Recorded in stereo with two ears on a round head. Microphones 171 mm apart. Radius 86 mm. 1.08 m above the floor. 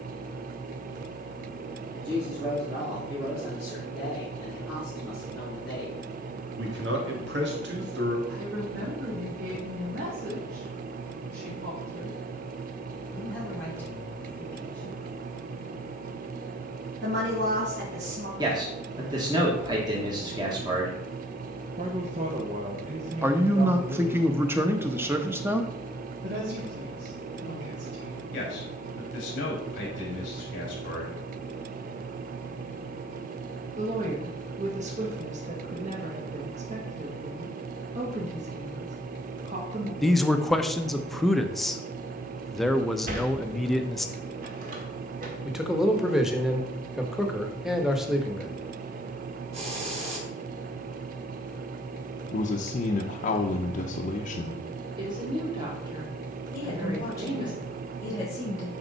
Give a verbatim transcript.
Jesus wrote it all. He wrote us on a certain day, and the apostles must have known the date. We cannot impress too thoroughly. I remember you gave me a message, she faltered. You have a right to vacation. The money lost at the small... Yes, but this note, piped in Missus Gaspard. Are you not thinking of returning to the surface now? But as you please. Don't hesitate. Yes, but this note, piped in Missus Gaspard. The lawyer, with a swiftness that could never have been expected of him, opened his hands, caught them. These were questions of prudence. There was no immediate necessity. We took a little provision and a cooker and our sleeping bag. It was a scene of howling desolation. It is a new doctor. He had been watching us. It had seemed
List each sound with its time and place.
1.9 s a woman speaking: 30° right (ahead or behind), 3 m; by 6.0 s 20° left (ahead or behind), 5.5 m
6.6 s a man speaking: 65° right (ahead or behind), 2 m
8.3 s a woman speaking: 60° right (ahead or behind), 2.5 m
13.1 s a man speaking: 10° left (ahead or behind), 4 m
17.0 s a woman speaking: 70° right (ahead or behind), 1.8 m
18.4 s a man speaking: 25° right (ahead or behind), 1.4 m
21.8 s a man speaking: 40° right (ahead or behind), 1.1 m
23.2 s a man speaking: 15° right (ahead or behind), 0.9 m
26.2 s a woman speaking: 75° right (ahead or behind), 2 m
28.3 s a man speaking: 50° left (ahead or behind), 4 m
33.8 s a woman speaking: 40° right (ahead or behind), 1.5 m
40.0 s a man speaking: centre (ahead or behind), 0.7 m
43.1 s a sliding door: 50° right (ahead or behind), 1.5 m
45.5 s a man speaking: centre (ahead or behind), 1.1 m
49.5 s a hiss: 35° right (ahead or behind), 2 m
52.3 s a man speaking: 45° left (ahead or behind), 0.8 m
55.0 s a woman speaking: 25° right (ahead or behind), 3 m
56.5 s a woman speaking: 20° left (ahead or behind), 5 m